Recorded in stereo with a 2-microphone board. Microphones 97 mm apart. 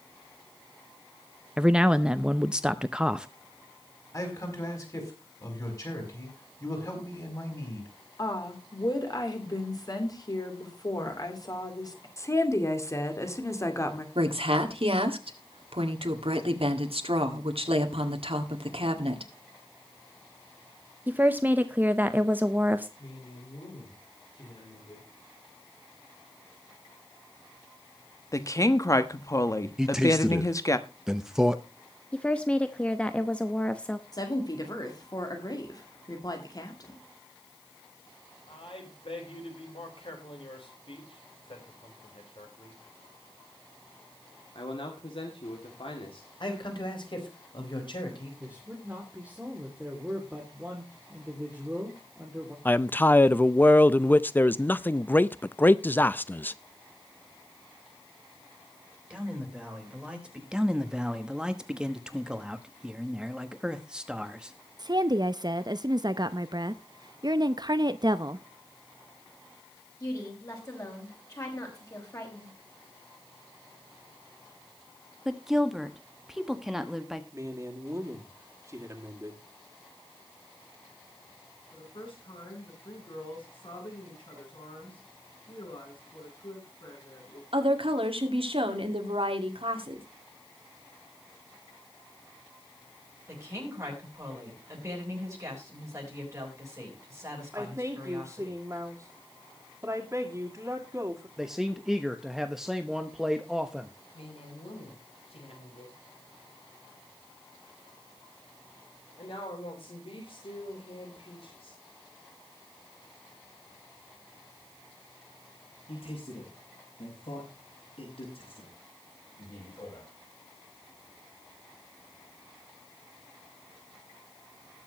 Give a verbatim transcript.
Every now and then one would stop to cough. I have come to ask if, of your charity, you will help me in my need. Ah, would I had been sent here before I saw this... Sandy, I said, as soon as I got my... Greg's hat, he asked, pointing to a brightly banded straw which lay upon the top of the cabinet. He first made it clear that it was a war of... The king, cried Capole, abandoning his gap. And thought... He first made it clear that it was a war of self... Seven feet of earth for a grave, replied the captain. I beg you to be more careful in your speech, said the pumpkinhead sharply. I will now present you with the finest. I have come to ask if, of your charity... This would not be so if there were but one individual under one... I am tired of a world in which there is nothing great but great disasters. Down in the valley, the lights be down in the valley, the lights began to twinkle out here and there like earth stars. Sandy, I said, as soon as I got my breath, you're an incarnate devil. Beauty, left alone, tried not to feel frightened. But Gilbert, people cannot live by man and woman, she had amended. For the first time, the three girls, sobbing in each other's arms, realized what a good friend they had. Other colors should be shown in the variety classes. The king, cried Capole, abandoning his guests and his idea of delicacy to satisfy I his curiosity. I thank you, singing mouse, but I beg you, do not go. For they seemed eager to have the same one played often. And now I want some beef stew and canned peaches. He tasted it and thought it detestable.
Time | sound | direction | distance
1.6 | a man speaking | 10° right (ahead or behind) | 0.6 m
4.1 | a man speaking | 35° left (ahead or behind) | 5.5 m
8.2 | a woman speaking | 45° left (ahead or behind) | 3 m
12.2 | a woman speaking | 30° left (ahead or behind) | 2 m
14.2 | a woman speaking | 75° right (ahead or behind) | 2.0 m
21.1 | a woman speaking | 20° right (ahead or behind) | 0.8 m
23.0 | a man speaking | 50° left (ahead or behind) | 8 m
28.3 | a woman speaking | 35° left (ahead or behind) | 1.2 m
29.8 | a man speaking | 5° right (ahead or behind) | 0.8 m
32.1 | a woman speaking | 10° left (ahead or behind) | 0.8 m
34.1 | a woman speaking | 40° left (ahead or behind) | 2 m
38.5 | a man speaking | 65° left (ahead or behind) | 4 m
44.5 | a man speaking | 65° left (ahead or behind) | 2.5 m
46.4 | a man speaking | 55° left (ahead or behind) | 4.5 m
48.4 | a man speaking | 15° right (ahead or behind) | 2.5 m
52.6 | a man speaking | 20° left (ahead or behind) | 0.5 m
59.1 | a man speaking | 10° right (ahead or behind) | 4 m
60.5 | a man speaking | 5° right (ahead or behind) | 1.1 m
64.8 | a woman speaking | 45° right (ahead or behind) | 0.5 m
70.0 | a woman speaking | 40° left (ahead or behind) | 5 m
75.2 | a woman speaking | 5° right (ahead or behind) | 1.6 m
77.3 | a man speaking | 30° right (ahead or behind) | 2 m
81.7 | a woman speaking | 60° left (ahead or behind) | 8.5 m
87.5 | a woman speaking | 70° right (ahead or behind) | 2.5 m
93.3 | a woman speaking | 30° right (ahead or behind) | 7.5 m
97.5 | a woman speaking | 30° right (ahead or behind) | 2 m
101.4 | a man speaking | 5° right (ahead or behind) | 0.9 m
104.1 | a man speaking | 75° left (ahead or behind) | 7 m
109.2 | a woman speaking | 70° left (ahead or behind) | 4 m
115.9 | a man speaking | 75° left (ahead or behind) | 5 m
119.4 | a man speaking | 50° left (ahead or behind) | 7.5 m